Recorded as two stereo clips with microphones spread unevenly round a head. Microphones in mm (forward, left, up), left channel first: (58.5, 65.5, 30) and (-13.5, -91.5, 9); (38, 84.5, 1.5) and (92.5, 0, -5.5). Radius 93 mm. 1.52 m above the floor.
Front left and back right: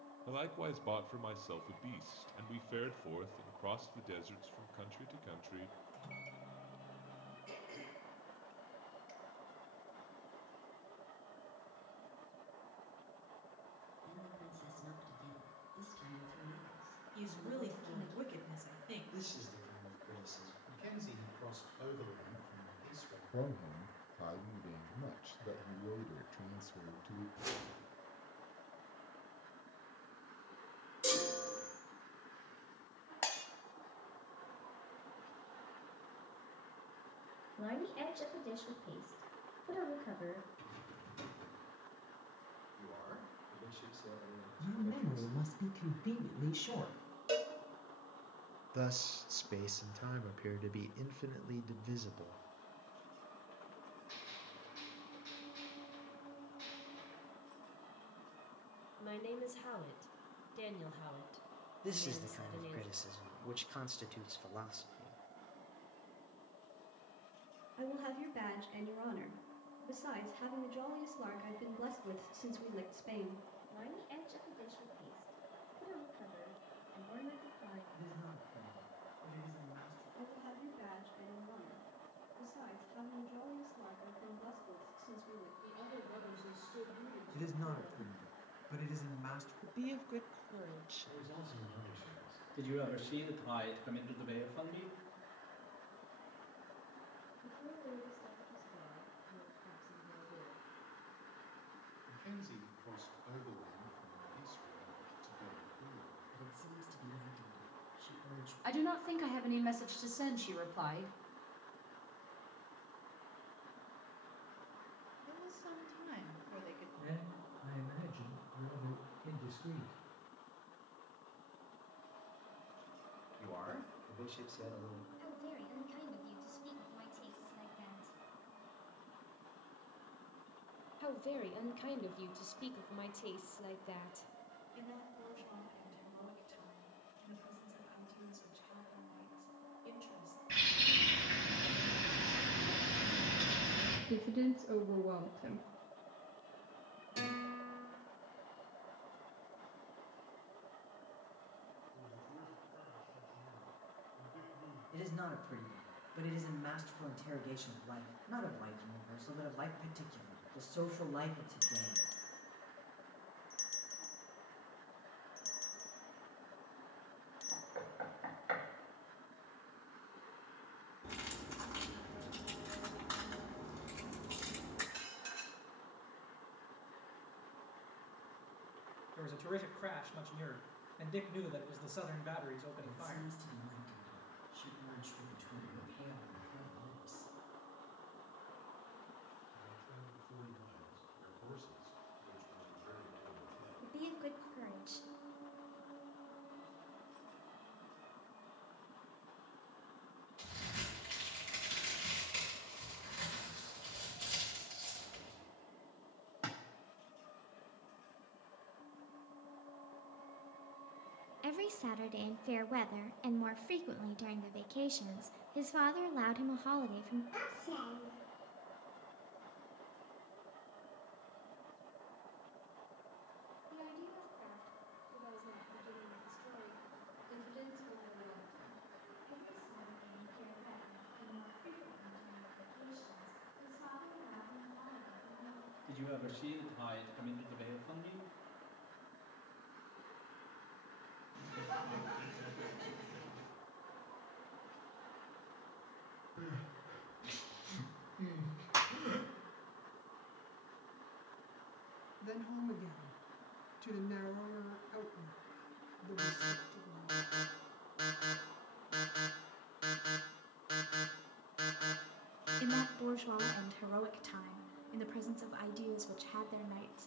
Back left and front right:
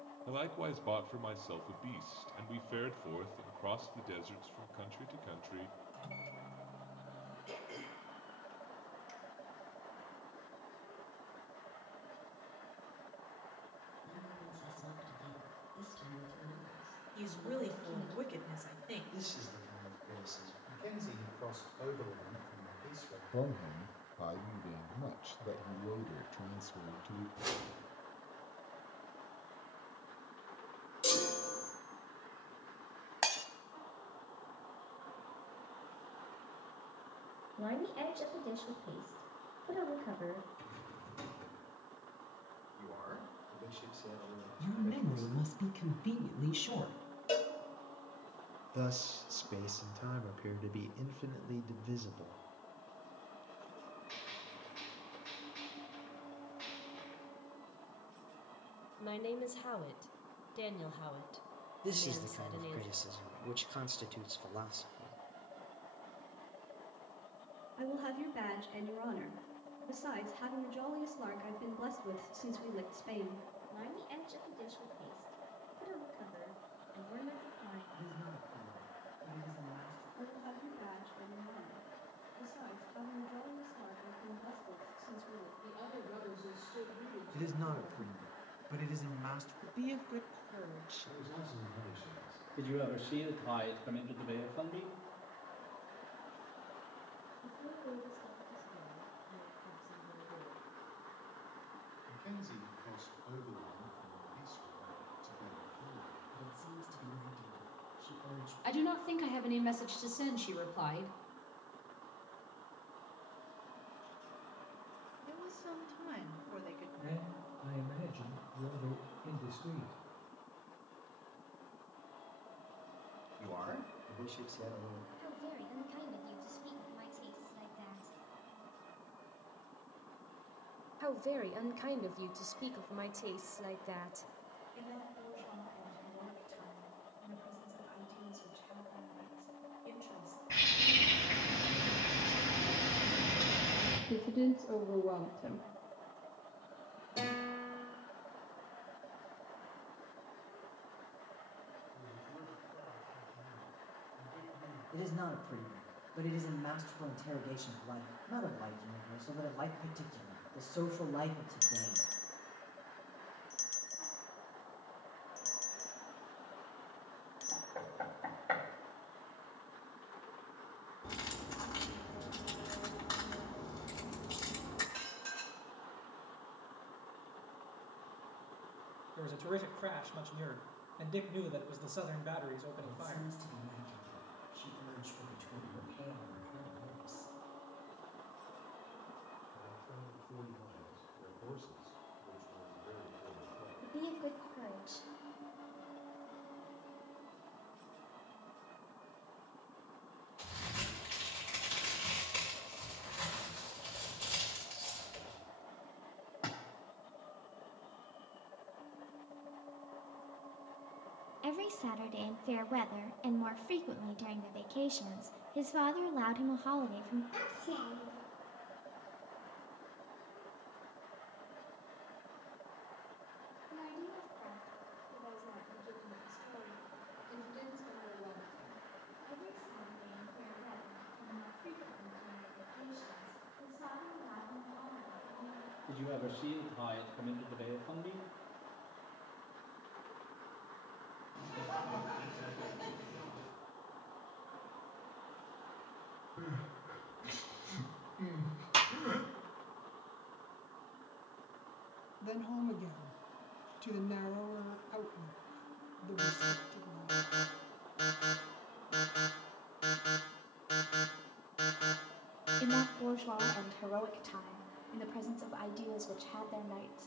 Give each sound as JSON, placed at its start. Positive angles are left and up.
{"t": 0.3, "sound": "a man speaking", "azimuth_deg": -60, "distance_m": 0.5}
{"t": 5.9, "sound": "a microwave", "azimuth_deg": -20, "distance_m": 1.5}
{"t": 7.5, "sound": "throat clearing", "azimuth_deg": -75, "distance_m": 4.5}
{"t": 14.1, "sound": "a woman speaking", "azimuth_deg": -175, "distance_m": 3.5}
{"t": 17.1, "sound": "a woman speaking", "azimuth_deg": -60, "distance_m": 2.0}
{"t": 19.1, "sound": "a man speaking", "azimuth_deg": -60, "distance_m": 2.5}
{"t": 20.7, "sound": "a man speaking", "azimuth_deg": -130, "distance_m": 5.5}
{"t": 23.3, "sound": "a man speaking", "azimuth_deg": 115, "distance_m": 0.6}
{"t": 27.4, "sound": "a whoosh", "azimuth_deg": -45, "distance_m": 1.3}
{"t": 31.0, "sound": "a chime", "azimuth_deg": 165, "distance_m": 1.9}
{"t": 33.2, "sound": "breaking glass", "azimuth_deg": 0, "distance_m": 1.1}
{"t": 37.6, "sound": "a woman speaking", "azimuth_deg": -30, "distance_m": 1.5}
{"t": 40.6, "sound": "a rattle", "azimuth_deg": -115, "distance_m": 3.5}
{"t": 42.8, "sound": "a man speaking", "azimuth_deg": -50, "distance_m": 2.5}
{"t": 44.6, "sound": "a woman speaking", "azimuth_deg": 135, "distance_m": 1.1}
{"t": 47.3, "sound": "a cowbell", "azimuth_deg": 180, "distance_m": 0.7}
{"t": 48.7, "sound": "a man speaking", "azimuth_deg": -80, "distance_m": 0.6}
{"t": 54.1, "sound": "a gunshot", "azimuth_deg": -95, "distance_m": 5.5}
{"t": 59.0, "sound": "a woman speaking", "azimuth_deg": 110, "distance_m": 0.7}
{"t": 61.8, "sound": "a man speaking", "azimuth_deg": -25, "distance_m": 0.6}
{"t": 67.8, "sound": "a woman speaking", "azimuth_deg": -70, "distance_m": 1.3}
{"t": 73.7, "sound": "a woman speaking", "azimuth_deg": -35, "distance_m": 1.1}
{"t": 77.9, "sound": "a man speaking", "azimuth_deg": -110, "distance_m": 1.3}
{"t": 80.2, "sound": "a woman speaking", "azimuth_deg": -170, "distance_m": 3.0}
{"t": 85.6, "sound": "a woman speaking", "azimuth_deg": -100, "distance_m": 5.0}
{"t": 87.3, "sound": "a man speaking", "azimuth_deg": -10, "distance_m": 1.4}
{"t": 89.6, "sound": "a woman speaking", "azimuth_deg": -65, "distance_m": 0.6}
{"t": 91.0, "sound": "a man speaking", "azimuth_deg": -135, "distance_m": 4.0}
{"t": 92.5, "sound": "a man speaking", "azimuth_deg": -100, "distance_m": 2.5}
{"t": 97.4, "sound": "a woman speaking", "azimuth_deg": 155, "distance_m": 1.8}
{"t": 102.1, "sound": "a man speaking", "azimuth_deg": -160, "distance_m": 3.5}
{"t": 106.3, "sound": "a woman speaking", "azimuth_deg": -135, "distance_m": 1.6}
{"t": 108.6, "sound": "a woman speaking", "azimuth_deg": 170, "distance_m": 1.0}
{"t": 115.3, "sound": "a woman speaking", "azimuth_deg": -70, "distance_m": 1.2}
{"t": 117.0, "sound": "a man speaking", "azimuth_deg": -95, "distance_m": 1.2}
{"t": 123.4, "sound": "a man speaking", "azimuth_deg": -30, "distance_m": 2.0}
{"t": 125.2, "sound": "a woman speaking", "azimuth_deg": -25, "distance_m": 2.0}
{"t": 131.0, "sound": "a woman speaking", "azimuth_deg": 5, "distance_m": 0.7}
{"t": 134.8, "sound": "a woman speaking", "azimuth_deg": -115, "distance_m": 4.0}
{"t": 140.5, "sound": "a bird", "azimuth_deg": -130, "distance_m": 3.0}
{"t": 144.1, "sound": "a woman speaking", "azimuth_deg": -155, "distance_m": 0.6}
{"t": 147.2, "sound": "a guitar", "azimuth_deg": -135, "distance_m": 6.5}
{"t": 151.9, "sound": "a man speaking", "azimuth_deg": -135, "distance_m": 6.0}
{"t": 154.9, "sound": "a man speaking", "azimuth_deg": -135, "distance_m": 2.5}
{"t": 161.6, "sound": "a doorbell", "azimuth_deg": 130, "distance_m": 1.1}
{"t": 167.5, "sound": "knocking", "azimuth_deg": -115, "distance_m": 2.0}
{"t": 171.0, "sound": "cutlery clinking", "azimuth_deg": 165, "distance_m": 1.1}
{"t": 174.9, "sound": "dishes clattering", "azimuth_deg": -95, "distance_m": 1.5}
{"t": 179.2, "sound": "a man speaking", "azimuth_deg": -20, "distance_m": 2.5}
{"t": 182.8, "sound": "a woman speaking", "azimuth_deg": -125, "distance_m": 6.0}
{"t": 189.5, "sound": "a man speaking", "azimuth_deg": -155, "distance_m": 4.5}
{"t": 193.8, "sound": "a woman speaking", "azimuth_deg": -155, "distance_m": 1.0}
{"t": 200.4, "sound": "a crack", "azimuth_deg": -105, "distance_m": 6.5}
{"t": 206.4, "sound": "a splash", "azimuth_deg": -170, "distance_m": 1.6}
{"t": 211.4, "sound": "a woman speaking", "azimuth_deg": -75, "distance_m": 0.6}
{"t": 217.3, "sound": "a child speaking", "azimuth_deg": 140, "distance_m": 2.0}
{"t": 223.7, "sound": "a woman speaking", "azimuth_deg": -130, "distance_m": 4.5}
{"t": 227.3, "sound": "a woman speaking", "azimuth_deg": -150, "distance_m": 5.5}
{"t": 229.2, "sound": "a woman speaking", "azimuth_deg": -105, "distance_m": 4.0}
{"t": 235.8, "sound": "a man speaking", "azimuth_deg": -100, "distance_m": 3.0}
{"t": 241.3, "sound": "laughter", "azimuth_deg": -155, "distance_m": 1.4}
{"t": 246.4, "sound": "crying", "azimuth_deg": -120, "distance_m": 1.3}
{"t": 248.7, "sound": "a gunshot", "azimuth_deg": -40, "distance_m": 0.6}
{"t": 252.2, "sound": "a woman speaking", "azimuth_deg": 105, "distance_m": 0.6}
{"t": 256.2, "sound": "an alarm", "azimuth_deg": -175, "distance_m": 1.2}
{"t": 262.6, "sound": "a woman speaking", "azimuth_deg": -150, "distance_m": 0.8}